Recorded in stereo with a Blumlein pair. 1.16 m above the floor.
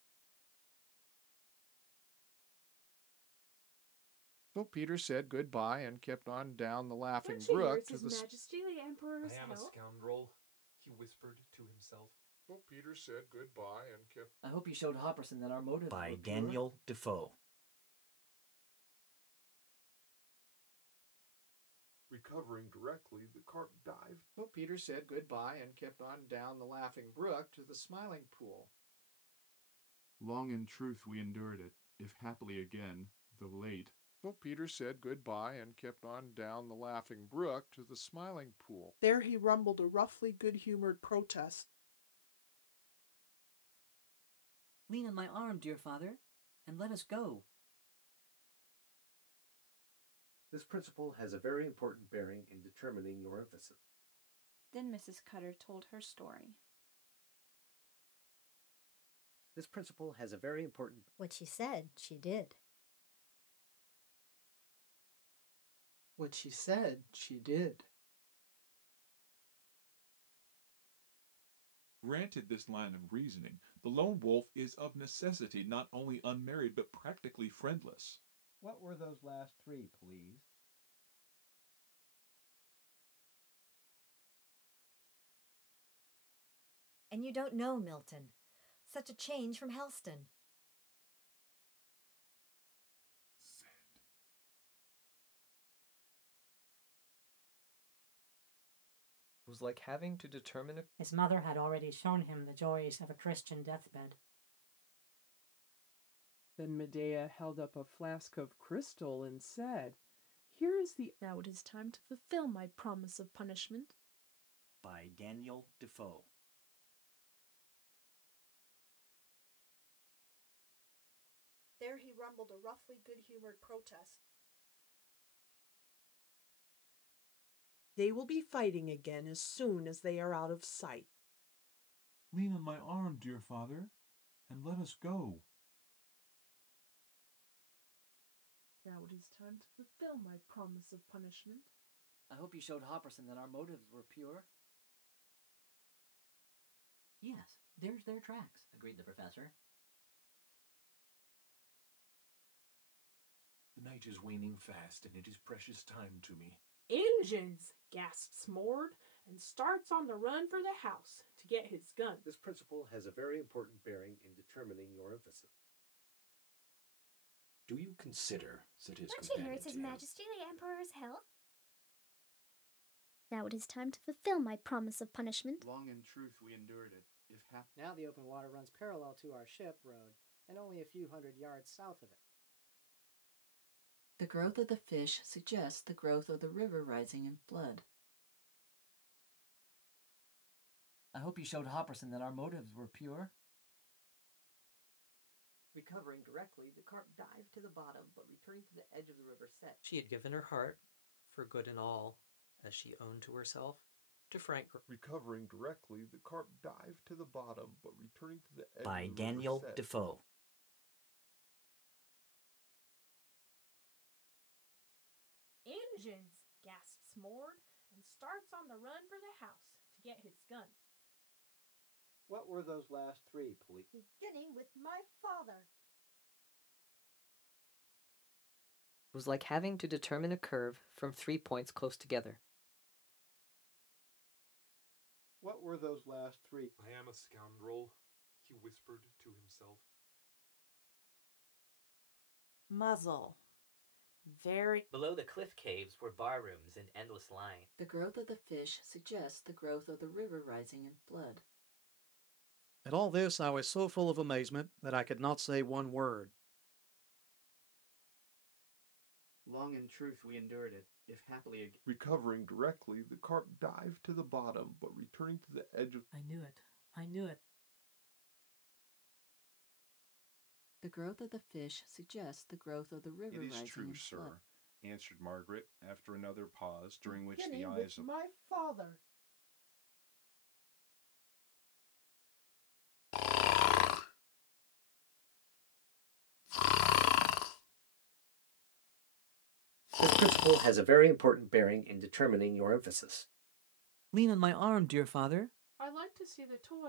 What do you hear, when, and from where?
4.5 s a man speaking: 25° right, 0.5 m
7.2 s a woman speaking: 60° right, 1.5 m
9.2 s a man speaking: 70° right, 2.5 m
12.5 s a man speaking: 40° right, 2 m
14.4 s a man speaking: 60° right, 1.0 m
15.9 s a man speaking: 20° right, 1.3 m
22.1 s a man speaking: 55° right, 2 m
24.4 s a man speaking: 60° right, 1.5 m
30.2 s a man speaking: straight ahead, 1.2 m
34.2 s a man speaking: 15° left, 0.5 m
39.0 s a woman speaking: 65° left, 0.6 m
44.9 s a man speaking: 40° right, 1.1 m
50.5 s a man speaking: 60° right, 1.2 m
54.7 s a woman speaking: 35° right, 1.1 m
59.6 s a man speaking: 25° right, 0.6 m
61.2 s a woman speaking: 35° left, 0.7 m
66.2 s a woman speaking: 55° right, 1.4 m
72.0 s a man speaking: 60° right, 0.6 m
78.6 s a man speaking: 25° left, 0.8 m
87.1 s a woman speaking: 5° right, 1.1 m
93.4 s whispering: 20° right, 1.8 m
99.5 s a man speaking: straight ahead, 1.0 m
101.0 s a man speaking: 60° right, 1.0 m
106.6 s a woman speaking: 15° left, 0.5 m
111.2 s a woman speaking: 35° right, 0.7 m
114.8 s a man speaking: 30° right, 0.9 m
121.8 s a woman speaking: 35° right, 2 m
128.0 s a woman speaking: 30° left, 0.7 m
132.3 s a man speaking: 5° left, 1.1 m
138.8 s a woman speaking: 70° right, 0.9 m
142.3 s a man speaking: 45° right, 1.3 m
147.2 s a man speaking: 65° right, 1.0 m
153.8 s a man speaking: 60° right, 1.5 m
156.9 s a woman speaking: 60° right, 1.5 m
162.2 s a man speaking: 60° right, 1.9 m
167.7 s a man speaking: 40° right, 1.5 m
169.1 s a woman speaking: 10° right, 1.2 m
173.3 s a woman speaking: 5° left, 0.5 m
175.6 s a man speaking: 55° right, 1.6 m
177.8 s a man speaking: 35° right, 1.3 m
184.2 s a woman speaking: 60° right, 1.1 m
191.1 s a man speaking: straight ahead, 1.1 m
195.7 s a man speaking: 70° right, 1.4 m
199.8 s a man speaking: 65° left, 0.7 m
204.9 s a man speaking: 10° right, 1.1 m
208.8 s a man speaking: 15° right, 1.0 m
215.7 s a woman speaking: 20° right, 1.4 m
222.3 s a man speaking: 55° right, 2 m
223.9 s a woman speaking: 65° right, 1.4 m
229.1 s a man speaking: 10° left, 0.7 m
235.4 s a man speaking: 40° right, 1.4 m
236.8 s a man speaking: 45° right, 2 m
242.7 s a woman speaking: 60° left, 0.6 m
244.9 s a man speaking: 45° right, 2 m
247.8 s a woman speaking: 70° right, 2 m
252.8 s a man speaking: 25° right, 0.5 m
259.5 s a man speaking: 70° right, 1.4 m
261.9 s a man speaking: 60° right, 0.7 m
266.1 s a man speaking: 5° right, 1.3 m
270.8 s a woman speaking: 10° left, 0.6 m
273.3 s a man speaking: 40° right, 1.0 m
277.1 s a woman speaking: 50° right, 1.0 m
283.1 s snoring: 45° left, 0.5 m
290.0 s a man speaking: 60° right, 1.0 m
294.1 s a man speaking: 45° right, 0.5 m
295.8 s a woman speaking: 55° right, 2 m